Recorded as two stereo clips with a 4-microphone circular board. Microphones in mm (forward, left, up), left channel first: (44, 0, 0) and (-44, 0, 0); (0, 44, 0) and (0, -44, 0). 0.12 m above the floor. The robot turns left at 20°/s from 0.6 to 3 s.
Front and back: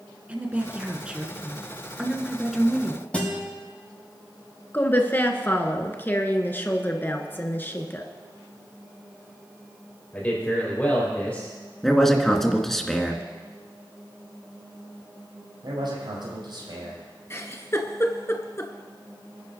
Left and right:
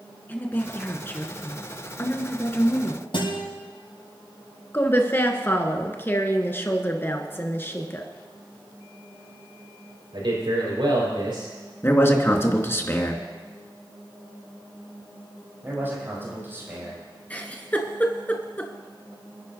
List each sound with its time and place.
0.3 s a woman speaking: 130° left, 1.3 m; by 3.0 s 80° left, 1.3 m
3.1 s a guitar: 75° left, 5.5 m
4.7 s a woman speaking: 45° left, 1.5 m
10.1 s a man speaking: 75° right, 4.5 m
11.8 s a man speaking: 80° left, 1.7 m
15.6 s a man speaking: 155° right, 5.5 m
17.3 s a giggle: 30° left, 1.2 m